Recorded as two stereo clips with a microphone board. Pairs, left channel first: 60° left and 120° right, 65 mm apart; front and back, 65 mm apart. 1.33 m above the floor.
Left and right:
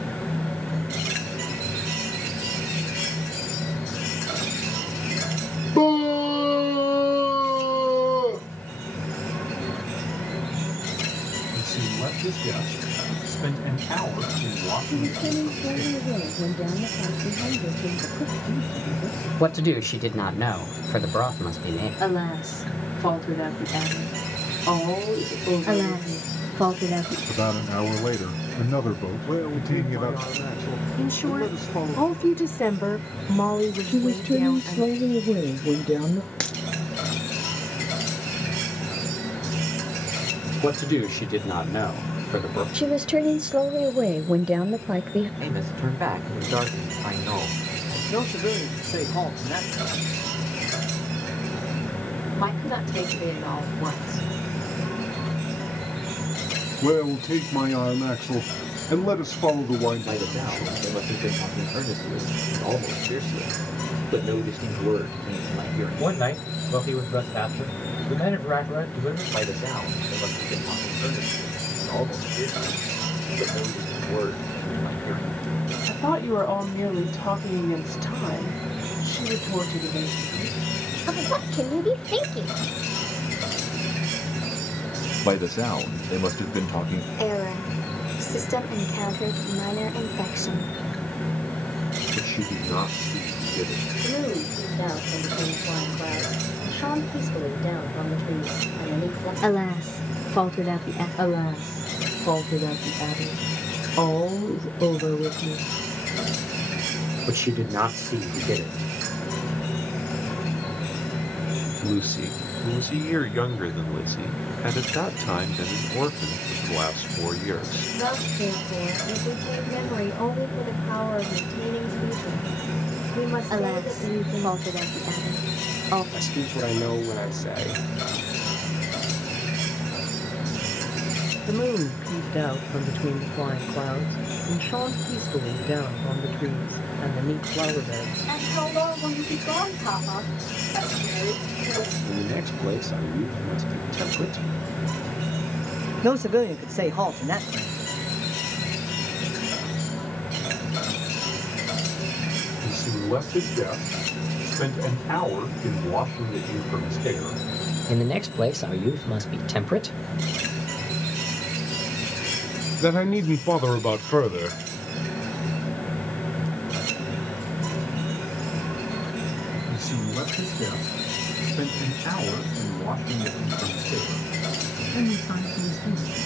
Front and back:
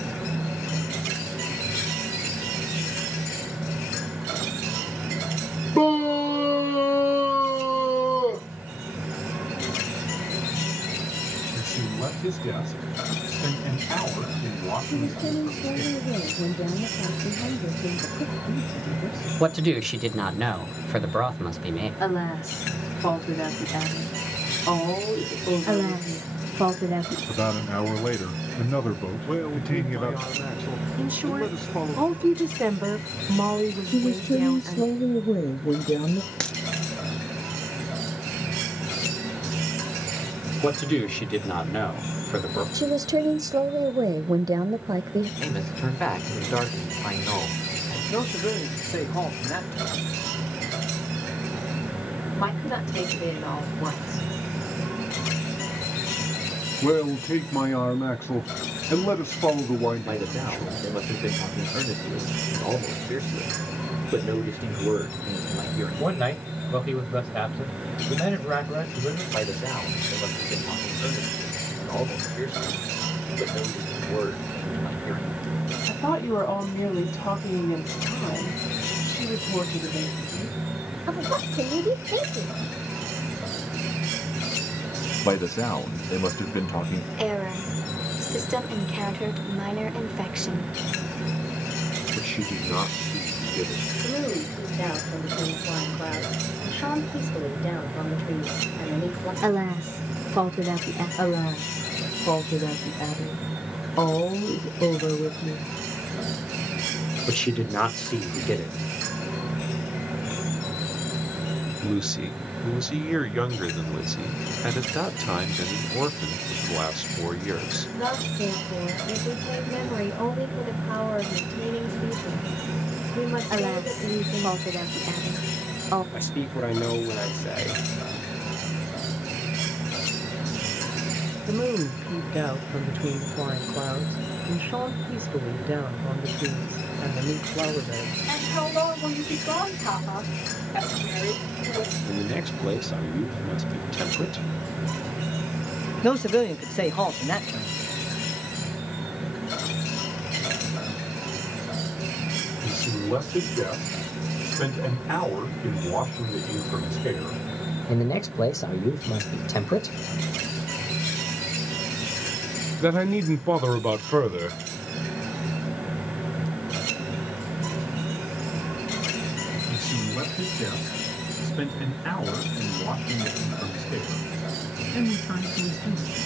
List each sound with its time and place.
5.8 s a scream: 70° left, 0.7 m; by 8.5 s 45° left, 2.0 m
11.5 s a man speaking: 35° left, 2 m
14.8 s a woman speaking: straight ahead, 0.7 m
19.4 s a man speaking: 95° left, 0.8 m
22.0 s a woman speaking: 45° left, 1.6 m
25.7 s a woman speaking: 150° right, 0.5 m
27.3 s a man speaking: 70° left, 0.5 m
29.2 s a man speaking: 80° left, 0.7 m
31.0 s a woman speaking: 115° left, 0.6 m
33.9 s a woman speaking: 10° right, 0.6 m
36.4 s a dropped coin: 45° left, 0.6 m
40.6 s a man speaking: 70° left, 1.6 m
42.7 s a woman speaking: 165° left, 0.5 m
45.4 s a man speaking: 80° right, 0.9 m
48.1 s a man speaking: 55° left, 1.1 m
52.4 s a woman speaking: 45° left, 1.9 m
56.8 s a man speaking: 45° left, 0.9 m
60.0 s a man speaking: 125° right, 0.8 m
66.0 s a man speaking: 80° left, 1.2 m
69.3 s a man speaking: 55° left, 2.5 m
75.9 s a woman speaking: 35° left, 1.9 m
81.1 s a woman speaking: 140° left, 0.6 m
85.2 s a man speaking: 35° left, 0.7 m
87.2 s a woman speaking: 100° left, 0.6 m
92.2 s a man speaking: 75° left, 1.8 m
94.0 s a woman speaking: 60° left, 1.8 m
99.4 s a woman speaking: 125° left, 0.5 m
101.2 s a woman speaking: 35° left, 0.8 m
107.3 s a man speaking: 80° right, 0.9 m
111.8 s a man speaking: 110° left, 0.6 m
118.0 s a woman speaking: 75° left, 1.1 m
123.5 s a woman speaking: 140° right, 0.5 m
126.1 s a man speaking: 55° left, 0.9 m
131.5 s a woman speaking: 120° left, 0.5 m
138.3 s a woman speaking: 45° left, 2.5 m
142.1 s a man speaking: 95° right, 0.7 m
146.0 s a man speaking: 75° right, 0.5 m
152.6 s a man speaking: 50° left, 2 m
157.9 s a man speaking: 35° right, 0.9 m
162.8 s a man speaking: 120° left, 0.5 m
169.7 s a man speaking: 80° left, 2 m